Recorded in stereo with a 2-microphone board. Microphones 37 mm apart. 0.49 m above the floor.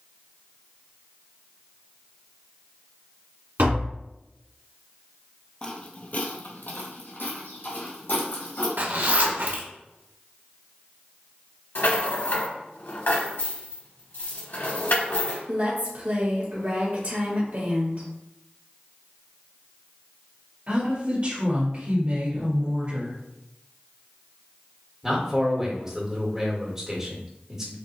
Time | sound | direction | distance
3.6 | tapping | 60° right (ahead or behind) | 1.9 m
5.6 | footsteps | 20° left (ahead or behind) | 0.7 m
8.8 | a zipper | 60° right (ahead or behind) | 0.8 m
11.8 | a rattle | 70° left (ahead or behind) | 1.1 m
15.5 | a woman speaking | 40° right (ahead or behind) | 1.8 m
20.7 | a woman speaking | 40° right (ahead or behind) | 1.9 m
25.0 | a man speaking | 15° right (ahead or behind) | 1.5 m